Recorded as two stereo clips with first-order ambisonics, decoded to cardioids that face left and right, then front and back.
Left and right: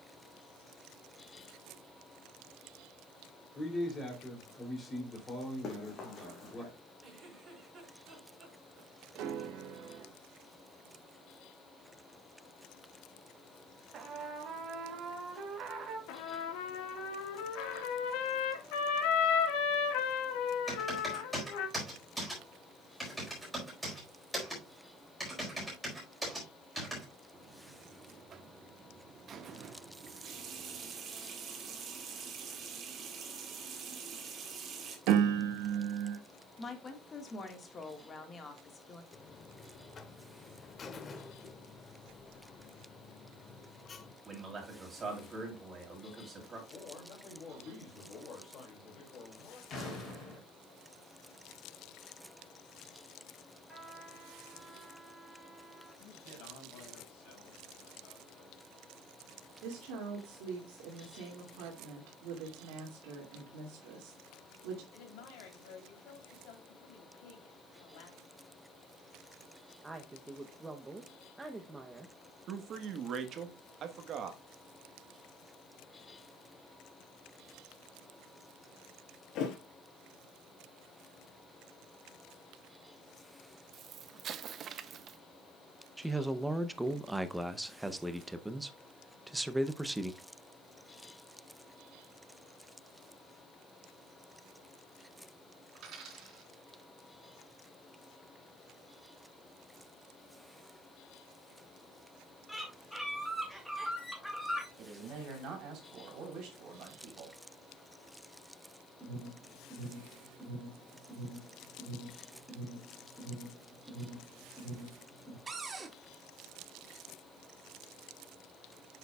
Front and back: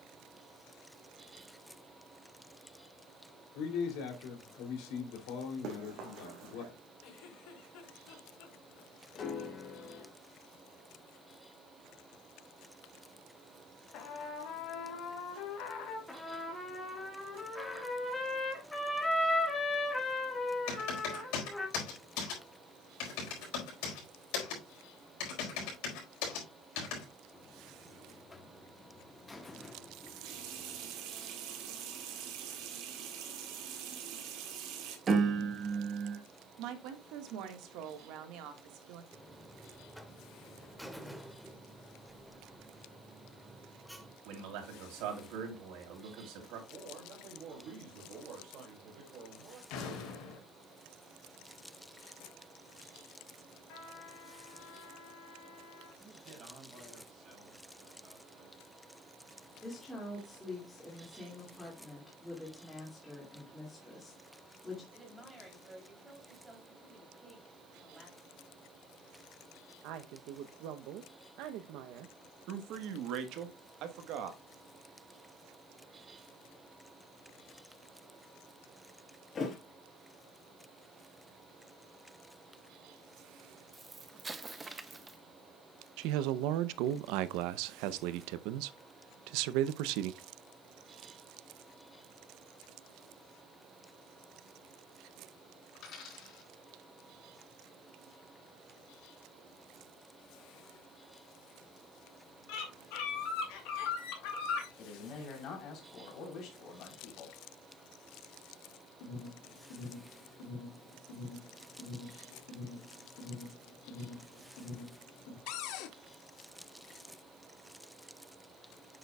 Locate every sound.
3.5 s a man speaking: 20° left, 3 m
5.6 s running footsteps: 140° left, 3 m; by 6.7 s 155° left, 3 m
7.0 s a giggle: 20° right, 4 m
9.2 s a piano: 60° right, 1.8 m
13.9 s a trumpet: 35° right, 2 m
16.1 s a trumpet: 85° left, 1.6 m
20.7 s typing on a keyboard: straight ahead, 4.5 m
27.3 s a buzzer: 65° right, 0.8 m
29.9 s a running tap: 150° right, 1.9 m
35.1 s a piano: 115° right, 1.3 m
36.6 s a woman speaking: 155° left, 1.5 m
39.1 s a buzzer: 95° left, 0.7 m
44.2 s a man speaking: 165° right, 3 m
46.7 s a man speaking: 135° left, 2.5 m
49.7 s an explosion: 30° left, 3 m
53.7 s a trumpet: 5° left, 5 m
56.0 s a man speaking: 115° left, 5 m
59.6 s a woman speaking: 85° right, 2.5 m
64.9 s a woman speaking: 100° left, 3 m
69.8 s a woman speaking: 170° right, 0.7 m
72.5 s a man speaking: 145° right, 1.2 m
79.3 s a thud: 65° left, 1.6 m
83.7 s an explosion: 115° right, 0.5 m
86.0 s a man speaking: straight behind, 0.6 m
95.8 s a dropped coin: 40° right, 4 m
102.5 s a bird: 5° left, 2 m
104.8 s a man speaking: 45° right, 3.5 m
109.0 s an alarm: 5° left, 5 m
115.5 s a cupboard door: 15° right, 1.1 m